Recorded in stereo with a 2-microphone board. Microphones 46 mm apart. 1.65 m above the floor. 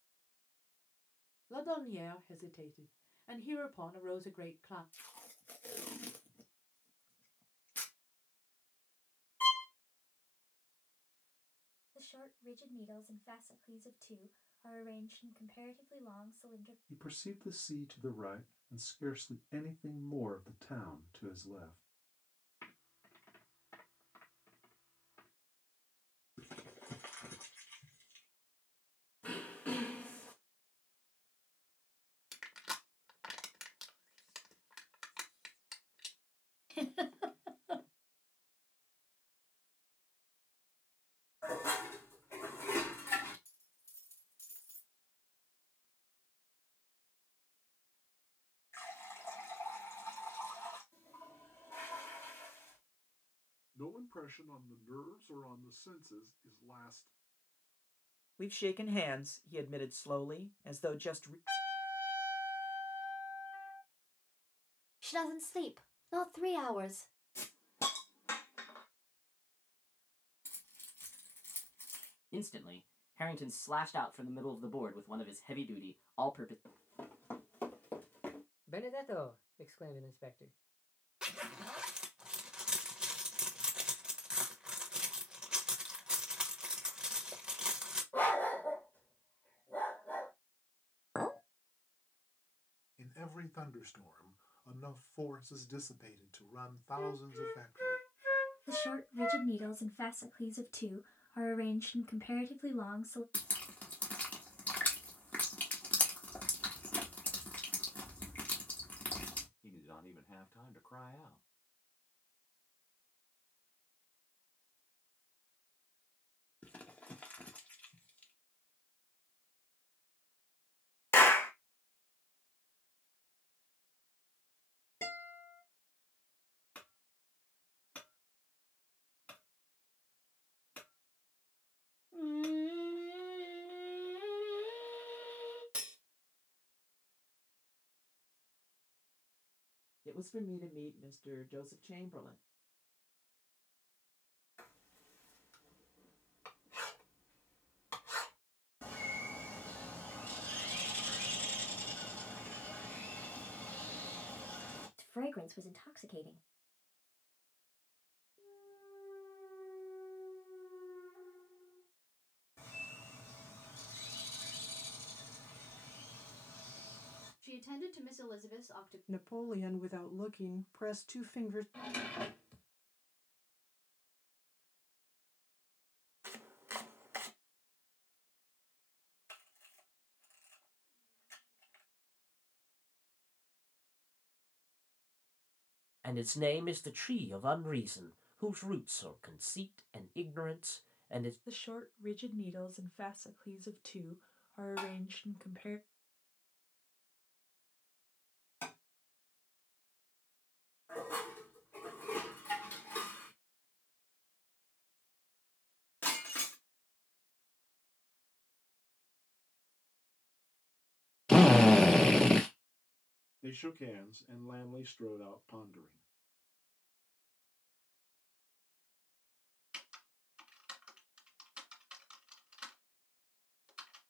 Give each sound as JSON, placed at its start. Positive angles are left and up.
{"t": 1.5, "sound": "a woman speaking", "side_deg": 80, "distance_m": 1.4}
{"t": 4.9, "sound": "tape being pulled", "side_deg": 40, "distance_m": 0.8}
{"t": 9.4, "sound": "a violin", "side_deg": 40, "distance_m": 1.2}
{"t": 11.9, "sound": "a woman speaking", "side_deg": 85, "distance_m": 2.5}
{"t": 16.9, "sound": "a man speaking", "side_deg": 45, "distance_m": 1.9}
{"t": 22.6, "sound": "typing on a keyboard", "side_deg": 70, "distance_m": 2.0}
{"t": 26.4, "sound": "crumpling", "side_deg": 55, "distance_m": 2.0}
{"t": 29.2, "sound": "throat clearing", "side_deg": 35, "distance_m": 0.9}
{"t": 32.3, "sound": "crushing", "side_deg": -5, "distance_m": 1.5}
{"t": 36.7, "sound": "a giggle", "side_deg": -15, "distance_m": 0.8}
{"t": 41.4, "sound": "dishes clattering", "side_deg": 80, "distance_m": 3.0}
{"t": 43.5, "sound": "a dropped coin", "side_deg": 65, "distance_m": 3.5}
{"t": 48.7, "sound": "a running tap", "side_deg": 70, "distance_m": 2.0}
{"t": 50.9, "sound": "a toilet flushing", "side_deg": 80, "distance_m": 3.0}
{"t": 53.7, "sound": "a man speaking", "side_deg": 55, "distance_m": 3.0}
{"t": 58.4, "sound": "a man speaking", "side_deg": 45, "distance_m": 0.8}
{"t": 61.5, "sound": "a trumpet", "side_deg": 70, "distance_m": 3.0}
{"t": 65.0, "sound": "a woman speaking", "side_deg": 0, "distance_m": 1.5}
{"t": 67.3, "sound": "a hiss", "side_deg": 65, "distance_m": 1.1}
{"t": 70.5, "sound": "keys jangling", "side_deg": 55, "distance_m": 1.8}
{"t": 72.3, "sound": "a man speaking", "side_deg": 60, "distance_m": 1.4}
{"t": 76.7, "sound": "running footsteps", "side_deg": 50, "distance_m": 3.5}
{"t": 78.7, "sound": "a man speaking", "side_deg": 65, "distance_m": 1.0}
{"t": 81.2, "sound": "a zipper", "side_deg": -15, "distance_m": 1.1}
{"t": 88.1, "sound": "a dog barking", "side_deg": 45, "distance_m": 2.5}
{"t": 91.2, "sound": "a clink", "side_deg": 5, "distance_m": 0.6}
{"t": 93.0, "sound": "a man speaking", "side_deg": 80, "distance_m": 1.3}
{"t": 97.0, "sound": "a flute", "side_deg": 60, "distance_m": 3.5}
{"t": 98.7, "sound": "a woman speaking", "side_deg": 80, "distance_m": 3.0}
{"t": 103.3, "sound": "dripping", "side_deg": 35, "distance_m": 1.4}
{"t": 109.6, "sound": "a man speaking", "side_deg": 65, "distance_m": 1.5}
{"t": 116.6, "sound": "crumpling", "side_deg": 30, "distance_m": 1.0}
{"t": 121.1, "sound": "a clap", "side_deg": 50, "distance_m": 1.1}
{"t": 125.0, "sound": "a guitar", "side_deg": 70, "distance_m": 3.0}
{"t": 126.8, "sound": "a clunk", "side_deg": 35, "distance_m": 2.5}
{"t": 132.1, "sound": "singing", "side_deg": 45, "distance_m": 2.0}
{"t": 135.7, "sound": "cutlery clinking", "side_deg": -30, "distance_m": 1.0}
{"t": 140.1, "sound": "a woman speaking", "side_deg": 45, "distance_m": 1.2}
{"t": 144.6, "sound": "writing", "side_deg": 60, "distance_m": 2.5}
{"t": 148.8, "sound": "a bird", "side_deg": 40, "distance_m": 2.5}
{"t": 155.0, "sound": "a woman speaking", "side_deg": 45, "distance_m": 1.4}
{"t": 158.4, "sound": "a clunk", "side_deg": 60, "distance_m": 0.9}
{"t": 162.6, "sound": "a bird", "side_deg": 85, "distance_m": 2.5}
{"t": 167.4, "sound": "a woman speaking", "side_deg": 85, "distance_m": 3.0}
{"t": 169.1, "sound": "a woman speaking", "side_deg": 70, "distance_m": 1.0}
{"t": 171.7, "sound": "a drawer", "side_deg": 30, "distance_m": 1.6}
{"t": 176.2, "sound": "chopping", "side_deg": -55, "distance_m": 0.6}
{"t": 179.3, "sound": "a camera shutter", "side_deg": 70, "distance_m": 2.5}
{"t": 186.0, "sound": "a man speaking", "side_deg": -50, "distance_m": 0.8}
{"t": 191.5, "sound": "a woman speaking", "side_deg": 25, "distance_m": 1.0}
{"t": 194.8, "sound": "tapping", "side_deg": 40, "distance_m": 2.0}
{"t": 198.6, "sound": "tapping", "side_deg": 55, "distance_m": 2.0}
{"t": 200.9, "sound": "dishes clattering", "side_deg": 60, "distance_m": 3.0}
{"t": 206.0, "sound": "breaking glass", "side_deg": 45, "distance_m": 1.7}
{"t": 211.3, "sound": "a drill", "side_deg": 15, "distance_m": 1.1}
{"t": 213.4, "sound": "a man speaking", "side_deg": 60, "distance_m": 2.0}
{"t": 219.7, "sound": "typing on a keyboard", "side_deg": -20, "distance_m": 1.8}